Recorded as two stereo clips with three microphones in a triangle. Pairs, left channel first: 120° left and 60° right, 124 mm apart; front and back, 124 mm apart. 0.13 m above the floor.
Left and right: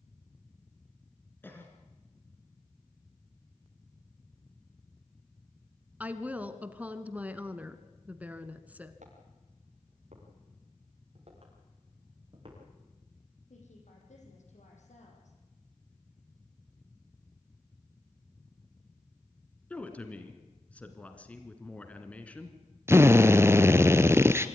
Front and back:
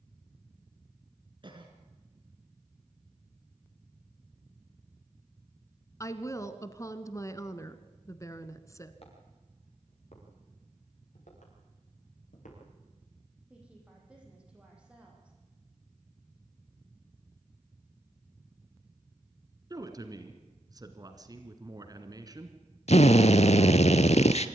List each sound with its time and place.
1.4 s a cough: 175° right, 1.9 m
6.0 s a woman speaking: straight ahead, 1.1 m
9.0 s footsteps: 40° right, 6 m; by 12.6 s 10° right, 8 m
13.5 s a woman speaking: 100° left, 5.5 m
19.7 s a woman speaking: 170° right, 1.7 m
22.9 s a drill: 10° left, 0.8 m